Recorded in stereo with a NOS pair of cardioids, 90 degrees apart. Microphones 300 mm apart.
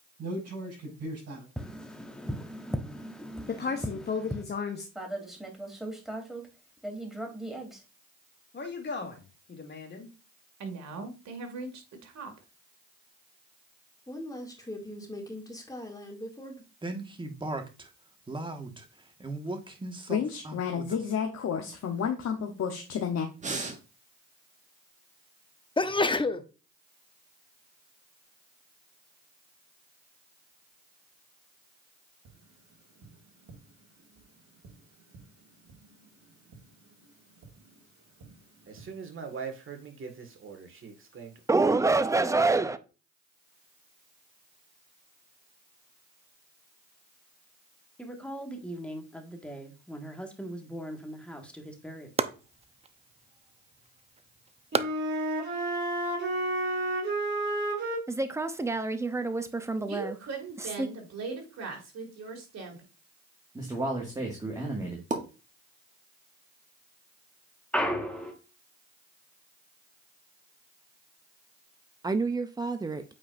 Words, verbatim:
No torch could pierce that. The parson folded his arms. Father De Smet was so startled that he dropped the eggs. Where are you going? He demanded. And now they have reached the top. One last trip he was making to Skyland before... Then he barked, loud, and woke himself Grinch up. ran a zigzag course from one clump of bush to the next. As soon as my wife heard me give this order, she exclaimed, He recalled the evening of the day when her husband was borne from the house to his burial. As they crossed the gallery, he heard a whisper from below. You couldn't bend a blade of grass with your stamp. Mister Waller's face grew animated. I knew your father at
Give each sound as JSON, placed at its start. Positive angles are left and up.
{"t": 0.2, "sound": "a man speaking", "azimuth_deg": -60, "distance_m": 5.0}
{"t": 1.6, "sound": "tapping", "azimuth_deg": 5, "distance_m": 0.8}
{"t": 3.5, "sound": "a woman speaking", "azimuth_deg": 35, "distance_m": 0.9}
{"t": 5.0, "sound": "a woman speaking", "azimuth_deg": 0, "distance_m": 3.5}
{"t": 8.5, "sound": "a man speaking", "azimuth_deg": 35, "distance_m": 2.5}
{"t": 10.6, "sound": "a woman speaking", "azimuth_deg": -65, "distance_m": 2.0}
{"t": 14.1, "sound": "a woman speaking", "azimuth_deg": 10, "distance_m": 2.5}
{"t": 16.8, "sound": "a man speaking", "azimuth_deg": -15, "distance_m": 1.6}
{"t": 20.1, "sound": "a woman speaking", "azimuth_deg": 60, "distance_m": 1.0}
{"t": 23.4, "sound": "breathing", "azimuth_deg": -25, "distance_m": 1.5}
{"t": 25.8, "sound": "a sneeze", "azimuth_deg": 15, "distance_m": 0.7}
{"t": 32.2, "sound": "tapping", "azimuth_deg": -60, "distance_m": 2.0}
{"t": 38.7, "sound": "a man speaking", "azimuth_deg": -40, "distance_m": 1.9}
{"t": 41.5, "sound": "a shout", "azimuth_deg": -10, "distance_m": 0.6}
{"t": 48.0, "sound": "a woman speaking", "azimuth_deg": 5, "distance_m": 1.7}
{"t": 52.2, "sound": "chopping", "azimuth_deg": -20, "distance_m": 0.7}
{"t": 54.7, "sound": "a flute", "azimuth_deg": -35, "distance_m": 3.5}
{"t": 58.1, "sound": "a woman speaking", "azimuth_deg": -10, "distance_m": 0.7}
{"t": 59.9, "sound": "a woman speaking", "azimuth_deg": -60, "distance_m": 3.5}
{"t": 63.5, "sound": "a man speaking", "azimuth_deg": -10, "distance_m": 1.9}
{"t": 65.1, "sound": "a pop", "azimuth_deg": -25, "distance_m": 1.9}
{"t": 67.7, "sound": "a clunk", "azimuth_deg": 5, "distance_m": 1.5}
{"t": 72.0, "sound": "a woman speaking", "azimuth_deg": -15, "distance_m": 0.5}